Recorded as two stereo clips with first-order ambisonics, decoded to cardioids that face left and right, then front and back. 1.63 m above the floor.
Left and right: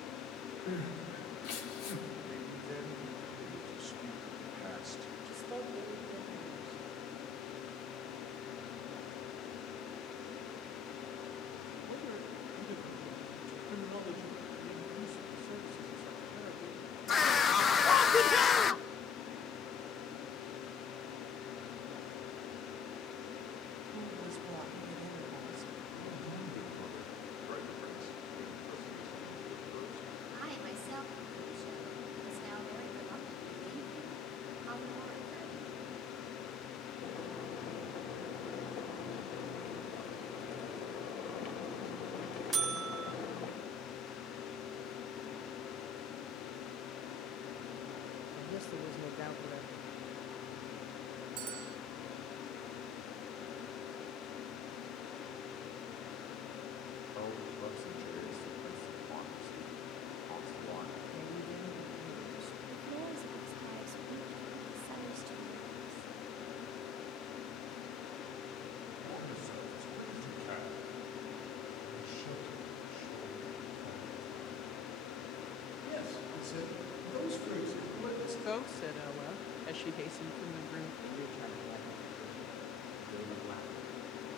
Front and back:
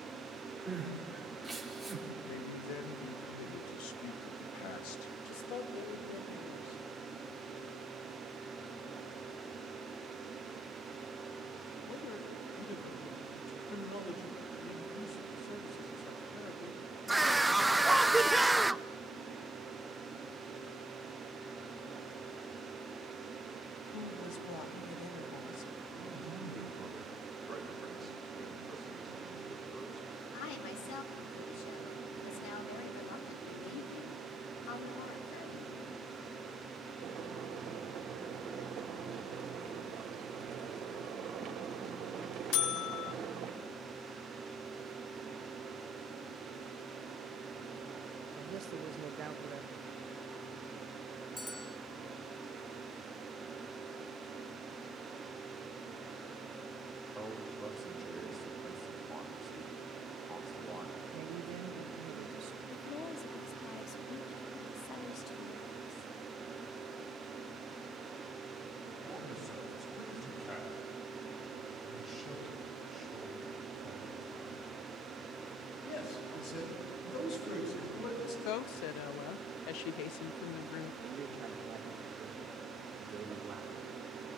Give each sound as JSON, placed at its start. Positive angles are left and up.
{"t": 0.7, "sound": "crying", "azimuth_deg": 85, "distance_m": 3.5}
{"t": 2.2, "sound": "a man speaking", "azimuth_deg": -5, "distance_m": 2.0}
{"t": 5.2, "sound": "a woman speaking", "azimuth_deg": -5, "distance_m": 4.0}
{"t": 11.8, "sound": "a man speaking", "azimuth_deg": 55, "distance_m": 3.5}
{"t": 17.1, "sound": "a scream", "azimuth_deg": 100, "distance_m": 0.5}
{"t": 23.9, "sound": "a woman speaking", "azimuth_deg": -40, "distance_m": 3.0}
{"t": 25.9, "sound": "a man speaking", "azimuth_deg": 85, "distance_m": 4.0}
{"t": 30.3, "sound": "a woman speaking", "azimuth_deg": -15, "distance_m": 4.0}
{"t": 37.0, "sound": "boiling", "azimuth_deg": 130, "distance_m": 3.0}
{"t": 42.5, "sound": "a buzzer", "azimuth_deg": -15, "distance_m": 1.9}
{"t": 48.4, "sound": "a man speaking", "azimuth_deg": 125, "distance_m": 1.2}
{"t": 51.4, "sound": "a bell", "azimuth_deg": -80, "distance_m": 1.1}
{"t": 57.1, "sound": "a man speaking", "azimuth_deg": 80, "distance_m": 3.5}
{"t": 61.1, "sound": "a man speaking", "azimuth_deg": 155, "distance_m": 2.0}
{"t": 62.7, "sound": "a woman speaking", "azimuth_deg": -55, "distance_m": 1.5}
{"t": 69.0, "sound": "a man speaking", "azimuth_deg": 70, "distance_m": 8.0}
{"t": 75.8, "sound": "a man speaking", "azimuth_deg": 45, "distance_m": 8.5}
{"t": 78.5, "sound": "a woman speaking", "azimuth_deg": 25, "distance_m": 0.7}
{"t": 81.0, "sound": "a man speaking", "azimuth_deg": 110, "distance_m": 3.0}